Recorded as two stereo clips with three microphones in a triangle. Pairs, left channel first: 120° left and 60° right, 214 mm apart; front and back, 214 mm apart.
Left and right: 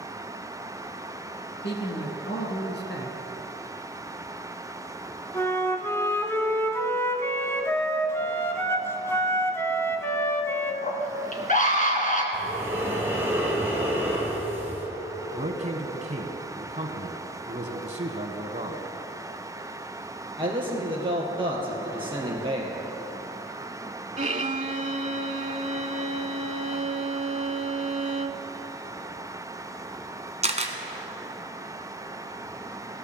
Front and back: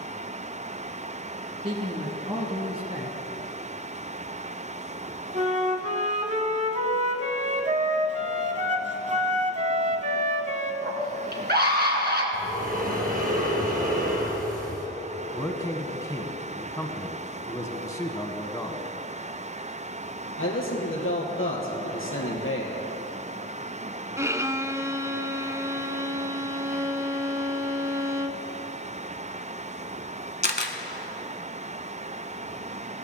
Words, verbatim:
Taken with all due respect, working with the king and company who was in pursuit of their dog. I listened to the dull thoughts of the descending veil.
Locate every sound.
1.6 s a man speaking: 125° left, 2.5 m
5.3 s a flute: 170° right, 0.8 m
10.8 s a scream: 160° left, 2.5 m
12.3 s breathing: 135° right, 2.5 m
15.3 s a man speaking: 65° right, 1.3 m
20.4 s a man speaking: 5° left, 3.5 m
24.2 s a violin: 105° right, 0.5 m
30.4 s a camera shutter: 10° right, 1.2 m